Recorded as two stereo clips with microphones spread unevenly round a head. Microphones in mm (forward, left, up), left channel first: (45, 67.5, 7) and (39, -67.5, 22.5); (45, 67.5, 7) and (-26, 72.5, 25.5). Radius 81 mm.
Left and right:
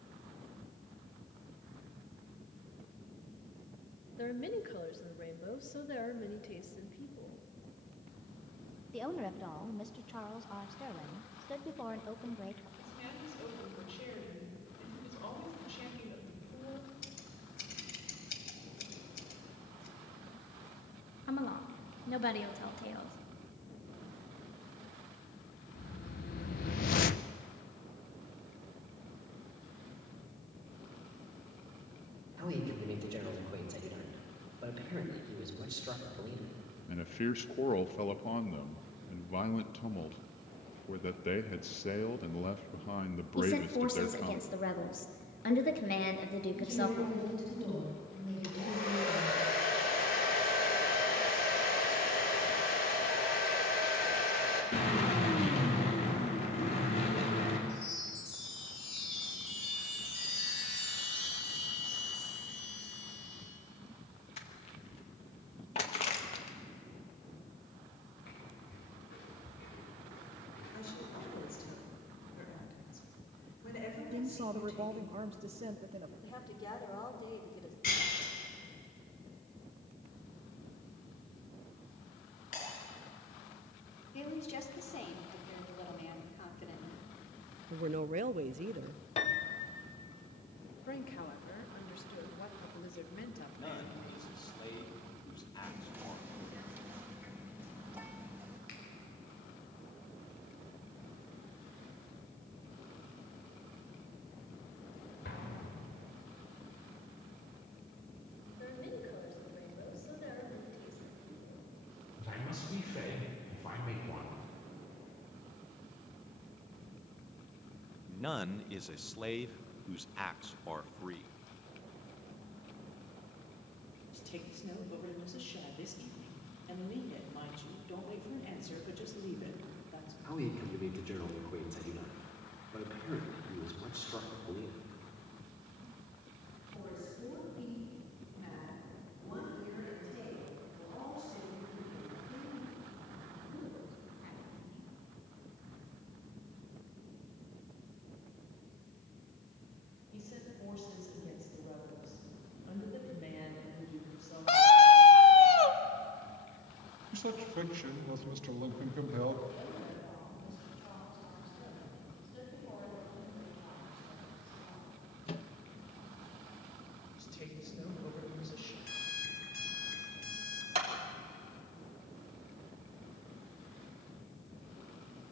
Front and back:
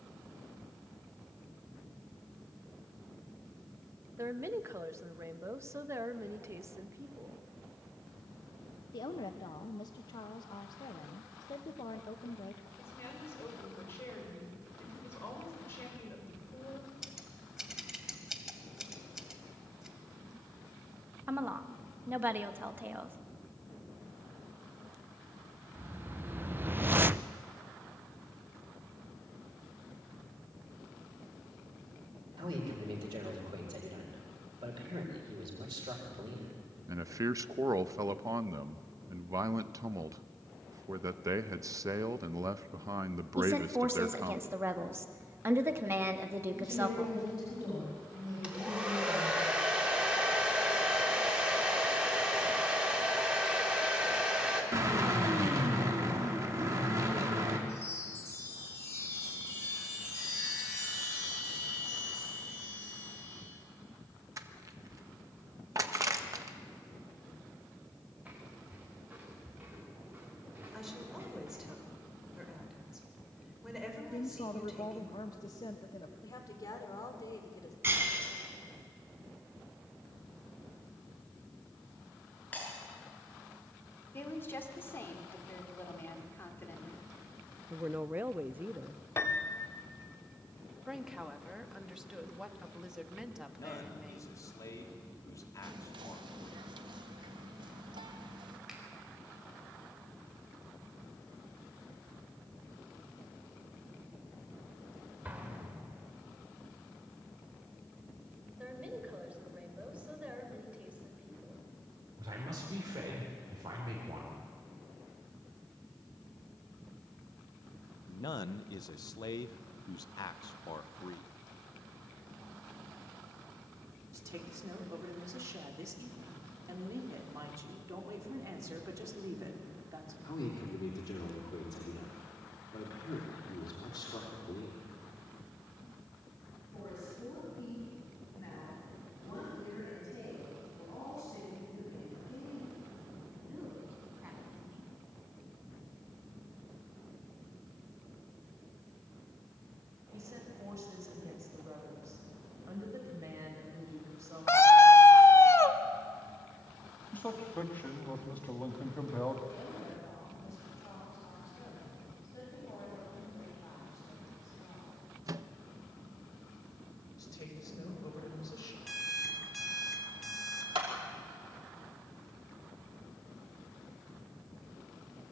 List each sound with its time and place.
4.2 s a woman speaking: 125° left, 1.2 m
8.9 s a woman speaking: straight ahead, 1.0 m
12.8 s a woman speaking: 50° left, 6 m
17.0 s scissors: 100° left, 2.5 m
21.3 s a woman speaking: 115° left, 1.3 m
25.8 s a whoosh: 110° left, 0.6 m
32.4 s a man speaking: 155° right, 4 m
36.9 s a man speaking: 140° left, 0.8 m
43.4 s a woman speaking: 125° left, 1.8 m
46.5 s a woman speaking: 30° left, 7 m
48.4 s a hair dryer: 105° left, 3.5 m
54.7 s a drill: 135° left, 3 m
57.7 s a chime: 45° left, 9.5 m
64.4 s crushing: 135° left, 1.6 m
68.2 s footsteps: 110° left, 8.5 m; by 71.7 s 120° left, 11 m
70.7 s a woman speaking: 95° left, 5.5 m
74.1 s a woman speaking: 50° right, 1.2 m
76.2 s a woman speaking: 30° left, 3.5 m
77.8 s breaking glass: 125° left, 4 m
82.5 s breaking glass: 65° left, 6.5 m
84.1 s a woman speaking: 55° left, 3 m
87.7 s a woman speaking: 105° right, 0.6 m
89.2 s a piano: 55° left, 1.2 m
90.9 s a woman speaking: 95° left, 1.9 m
93.5 s a man speaking: 30° left, 3.5 m
95.6 s whispering: 170° right, 1.2 m
98.7 s a finger snap: 95° left, 5.5 m
105.2 s an explosion: 115° left, 3.5 m
108.6 s a woman speaking: 110° left, 5 m
112.2 s a man speaking: 155° left, 3.5 m
118.1 s a man speaking: 5° right, 0.6 m
124.1 s a woman speaking: 135° left, 3.5 m
130.2 s a man speaking: 20° left, 3 m
136.7 s a woman speaking: 40° left, 8.5 m
143.3 s a woman speaking: 115° left, 8 m
150.1 s a woman speaking: 140° left, 5 m
154.5 s a scream: 45° left, 1.6 m
157.1 s a man speaking: 85° right, 1.7 m
159.5 s a woman speaking: 40° left, 8 m
165.3 s a microwave: 145° left, 0.6 m
167.2 s a woman speaking: 25° left, 6 m
168.9 s an alarm clock: 85° left, 5 m
170.8 s a clap: 145° right, 2.5 m